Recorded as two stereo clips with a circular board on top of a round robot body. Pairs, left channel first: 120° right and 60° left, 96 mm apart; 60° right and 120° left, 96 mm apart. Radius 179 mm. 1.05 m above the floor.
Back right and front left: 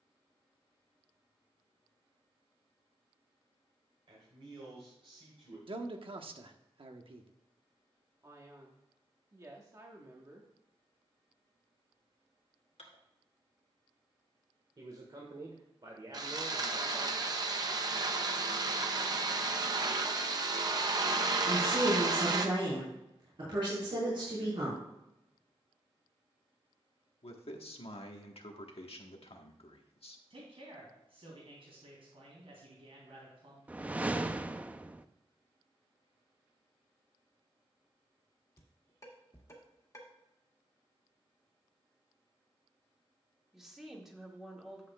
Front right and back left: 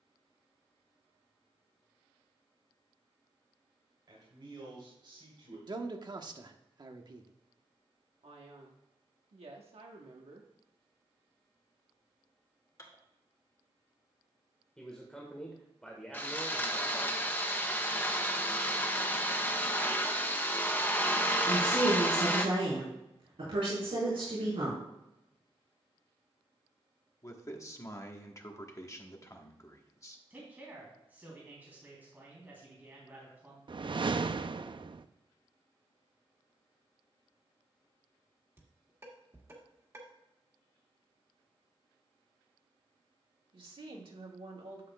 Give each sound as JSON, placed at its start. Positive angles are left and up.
{"t": 4.1, "sound": "a man speaking", "azimuth_deg": 80, "distance_m": 3.0}
{"t": 5.7, "sound": "a man speaking", "azimuth_deg": 80, "distance_m": 1.2}
{"t": 8.2, "sound": "a man speaking", "azimuth_deg": 115, "distance_m": 1.3}
{"t": 12.8, "sound": "dishes clattering", "azimuth_deg": -115, "distance_m": 3.0}
{"t": 14.8, "sound": "a man speaking", "azimuth_deg": 20, "distance_m": 1.5}
{"t": 16.1, "sound": "sawing", "azimuth_deg": 10, "distance_m": 0.6}
{"t": 21.5, "sound": "a woman speaking", "azimuth_deg": 95, "distance_m": 4.5}
{"t": 27.2, "sound": "a man speaking", "azimuth_deg": -115, "distance_m": 1.3}
{"t": 30.3, "sound": "a man speaking", "azimuth_deg": 50, "distance_m": 3.5}
{"t": 33.7, "sound": "a whoosh", "azimuth_deg": 130, "distance_m": 0.6}
{"t": 38.6, "sound": "dishes clattering", "azimuth_deg": -175, "distance_m": 1.8}
{"t": 43.5, "sound": "a woman speaking", "azimuth_deg": 145, "distance_m": 1.9}